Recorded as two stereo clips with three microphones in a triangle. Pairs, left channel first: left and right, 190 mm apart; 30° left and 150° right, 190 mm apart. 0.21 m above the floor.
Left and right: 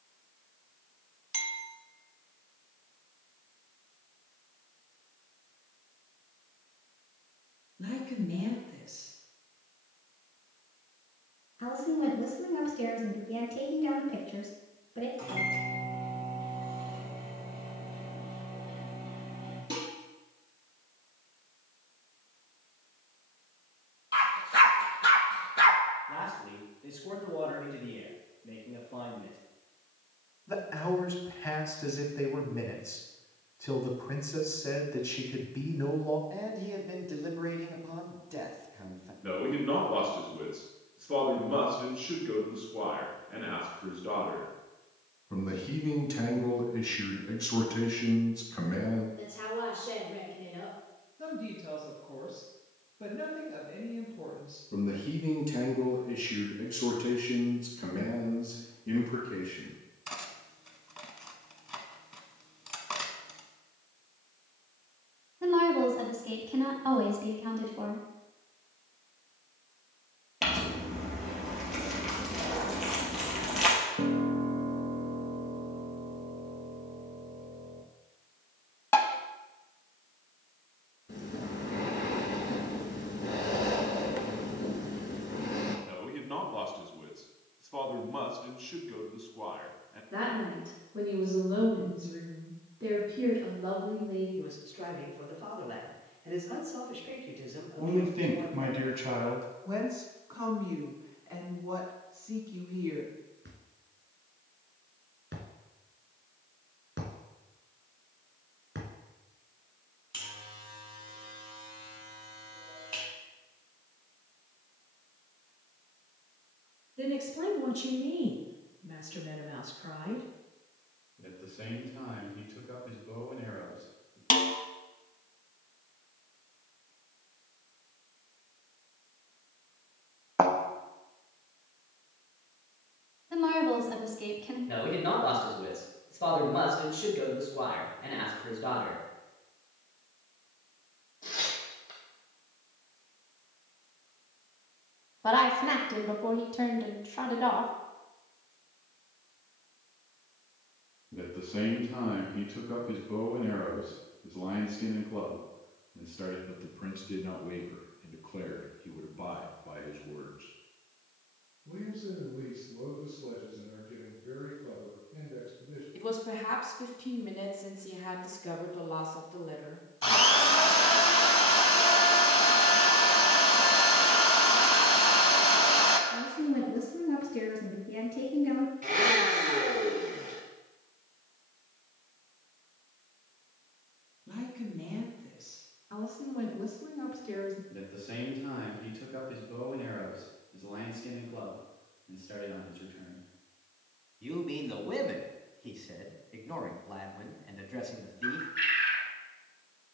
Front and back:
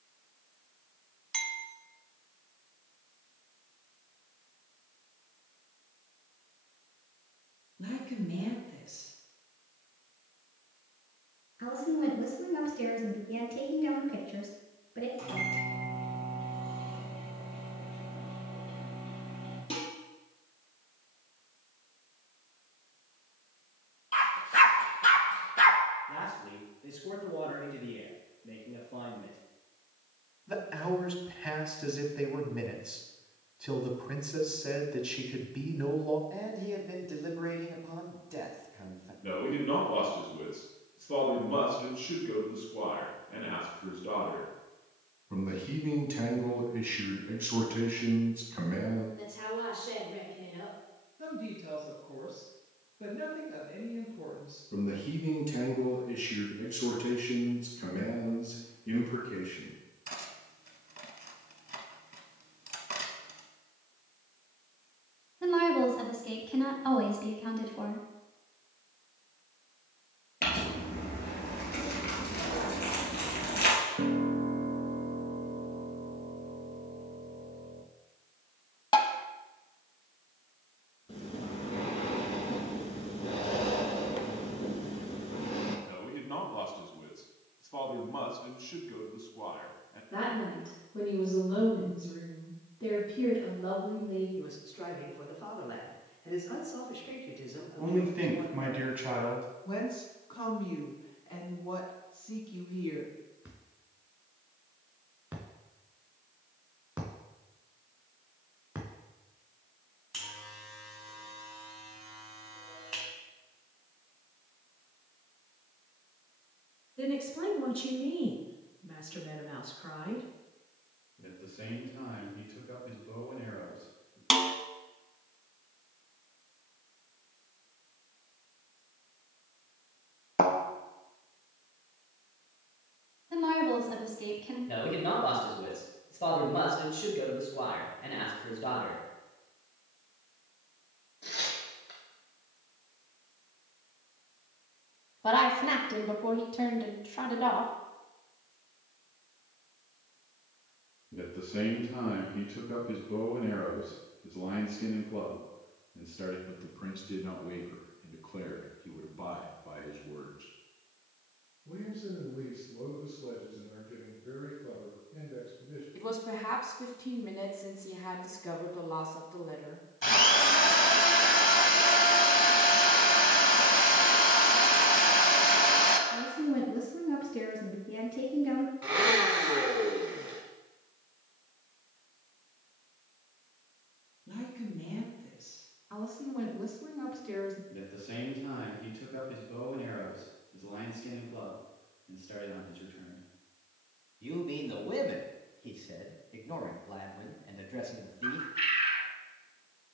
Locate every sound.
1.3 s a clink: 110° left, 0.9 m
7.8 s a woman speaking: 70° left, 2.5 m
11.6 s a woman speaking: 45° left, 2 m
15.2 s a microwave: 25° right, 3 m
19.7 s dishes clattering: 25° right, 2.5 m
24.1 s a dog barking: 70° left, 1.5 m
26.1 s a man speaking: 65° left, 2.5 m
30.5 s a man speaking: 135° left, 1.0 m
36.3 s a man speaking: 120° right, 1.1 m
39.2 s a man speaking: 5° right, 2.5 m
45.3 s a man speaking: 140° left, 1.6 m
49.2 s a woman speaking: 15° left, 3 m
51.2 s a woman speaking: 60° left, 2.5 m
54.7 s a man speaking: 65° left, 1.9 m
60.1 s cutlery clinking: straight behind, 1.0 m
65.4 s a woman speaking: 45° right, 1.0 m
70.4 s crumpling: straight ahead, 2 m
74.0 s a piano: 125° right, 0.6 m
78.9 s tapping: 30° left, 0.6 m
81.1 s breathing: 85° left, 0.7 m
85.9 s a man speaking: straight ahead, 1.2 m
90.1 s a woman speaking: 30° right, 2.5 m
94.4 s a man speaking: 40° right, 3 m
97.8 s a man speaking: 75° right, 1.9 m
99.7 s a woman speaking: 25° right, 1.9 m
103.5 s a thud: 70° right, 2.5 m
110.1 s a buzzer: 55° right, 1.9 m
117.0 s a woman speaking: 55° right, 2.5 m
121.2 s a man speaking: 50° left, 3 m
124.3 s a snare drum: 120° left, 0.6 m
130.4 s a thud: 15° right, 1.1 m
133.3 s a woman speaking: straight behind, 1.2 m
134.7 s a man speaking: 70° left, 3 m
141.2 s tearing paper: 50° left, 1.8 m
145.2 s a woman speaking: 40° left, 1.2 m
151.1 s a man speaking: 10° left, 1.7 m
156.5 s a man speaking: 90° left, 1.9 m
161.7 s a man speaking: 50° right, 3.5 m
165.9 s a woman speaking: 90° left, 1.3 m
170.0 s a drill: 40° left, 0.7 m
176.1 s a woman speaking: 90° left, 1.6 m
178.8 s a blender: 70° right, 2 m
184.3 s a woman speaking: straight ahead, 2 m
185.9 s a woman speaking: 120° left, 1.9 m
187.7 s a man speaking: 70° left, 2.5 m
194.2 s a man speaking: straight ahead, 1.2 m
198.2 s a bird: 95° right, 0.6 m